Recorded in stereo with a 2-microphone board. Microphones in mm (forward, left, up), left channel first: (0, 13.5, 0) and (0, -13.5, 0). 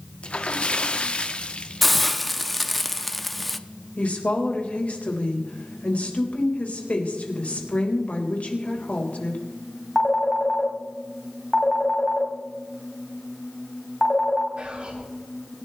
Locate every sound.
0.2 s a splash: 45° left (ahead or behind), 1.0 m
1.8 s a hiss: 5° left (ahead or behind), 0.6 m
4.0 s a woman speaking: 60° left (ahead or behind), 3.5 m
9.9 s a phone ringing: 30° left (ahead or behind), 2.5 m
14.6 s whispering: 50° right (ahead or behind), 2.5 m